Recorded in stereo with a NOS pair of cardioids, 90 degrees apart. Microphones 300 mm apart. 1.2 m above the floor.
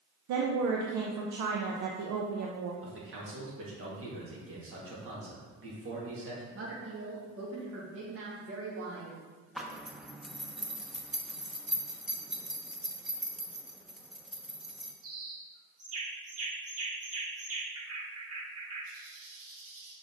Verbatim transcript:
Then word came from China that the Opium War of the councils which El Quijote gave Sancho Panza. Before he said, Mother Beetle opened her big mouth very wide.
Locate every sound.
0.3 s a woman speaking: 70° right, 0.8 m
2.8 s a man speaking: 45° right, 2 m
6.5 s a woman speaking: 50° right, 1.7 m
9.6 s a zipper: straight ahead, 0.8 m
15.0 s a bird: 55° right, 2 m